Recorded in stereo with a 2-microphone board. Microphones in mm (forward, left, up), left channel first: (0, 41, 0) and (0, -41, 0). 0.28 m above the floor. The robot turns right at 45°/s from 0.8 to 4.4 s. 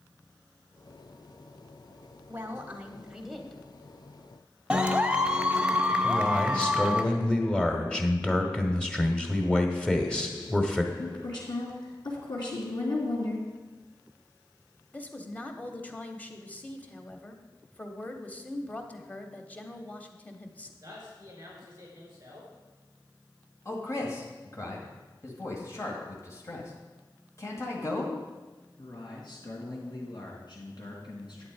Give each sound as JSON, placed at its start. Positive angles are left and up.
{"t": 2.3, "sound": "a woman speaking", "azimuth_deg": -50, "distance_m": 1.2}
{"t": 4.7, "sound": "a clap", "side_deg": -15, "distance_m": 0.8}
{"t": 6.0, "sound": "a man speaking", "side_deg": 10, "distance_m": 1.1}
{"t": 11.0, "sound": "a woman speaking", "side_deg": 60, "distance_m": 2.5}
{"t": 14.9, "sound": "a woman speaking", "side_deg": 20, "distance_m": 1.0}
{"t": 20.8, "sound": "a man speaking", "side_deg": -35, "distance_m": 4.5}
{"t": 23.6, "sound": "a man speaking", "side_deg": 40, "distance_m": 1.9}
{"t": 28.8, "sound": "a man speaking", "side_deg": 60, "distance_m": 3.5}